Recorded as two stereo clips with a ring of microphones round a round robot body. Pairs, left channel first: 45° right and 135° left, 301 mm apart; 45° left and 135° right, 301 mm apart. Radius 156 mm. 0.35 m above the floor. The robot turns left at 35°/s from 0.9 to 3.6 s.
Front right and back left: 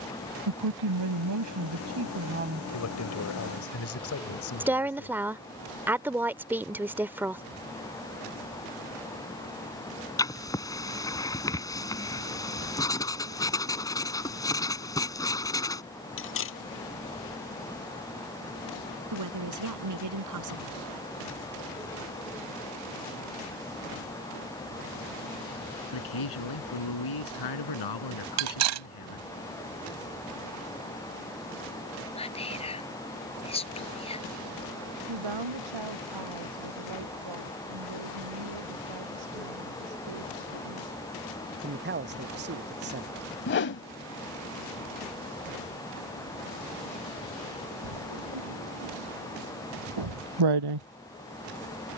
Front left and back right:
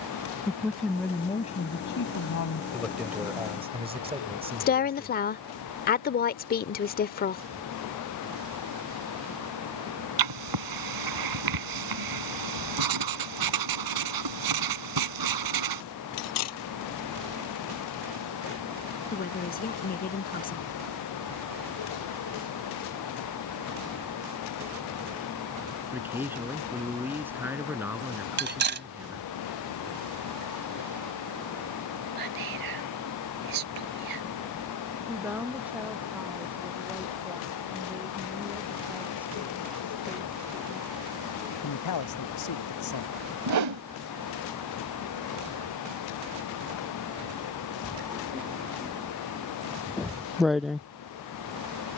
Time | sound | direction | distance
0.5 | a woman speaking | 135° left | ?
2.7 | a man speaking | 35° right | ?
4.6 | a woman speaking | 60° left | ?
10.2 | writing | 125° right | ?
16.2 | cutlery clinking | 5° left | ?
19.1 | a woman speaking | 105° left | ?
25.9 | a man speaking | 50° right | ?
28.4 | cutlery clinking | 170° left | ?
32.1 | whispering | 115° right | ?
35.1 | a woman speaking | 140° left | ?
41.6 | a man speaking | 80° left | ?
43.5 | a whoosh | 100° right | ?
47.8 | writing | 135° left | ?